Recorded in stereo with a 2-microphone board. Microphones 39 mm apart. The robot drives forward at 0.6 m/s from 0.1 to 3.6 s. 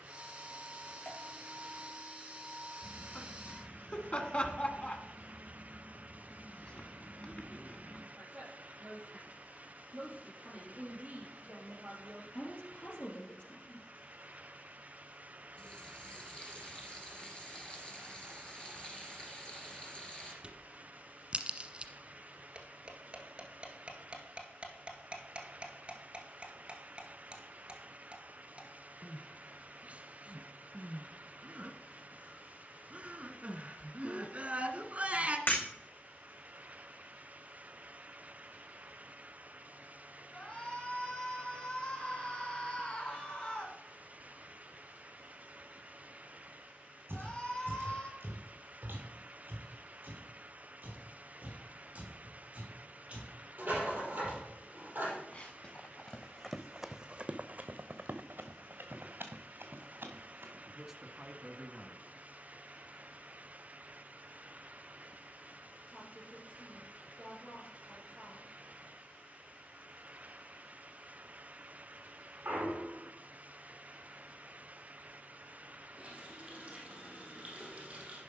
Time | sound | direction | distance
1.1 | dripping | 40° left (ahead or behind) | 2.0 m
2.8 | laughter | 35° left (ahead or behind) | 1.5 m
8.2 | a woman speaking | 40° right (ahead or behind) | 5 m
12.3 | a woman speaking | 55° left (ahead or behind) | 3 m
15.6 | a running tap | 30° left (ahead or behind) | 2.5 m
20.4 | a crack | 30° right (ahead or behind) | 1.4 m
22.6 | cutlery clinking | 35° right (ahead or behind) | 1.4 m
29.0 | crying | 40° right (ahead or behind) | 1.5 m
35.5 | breaking glass | 65° left (ahead or behind) | 4 m
40.3 | a shout | 30° left (ahead or behind) | 1.6 m
47.1 | footsteps | 80° right | 3.5 m
53.6 | a rattle | 55° right (ahead or behind) | 6 m
55.3 | running footsteps | 40° left (ahead or behind) | 1.3 m
60.7 | a man speaking | 10° right (ahead or behind) | 1.2 m
65.9 | a woman speaking | 15° right (ahead or behind) | 4.5 m
72.5 | a clunk | 70° right (ahead or behind) | 2.0 m
76.0 | a running tap | 35° right (ahead or behind) | 3.5 m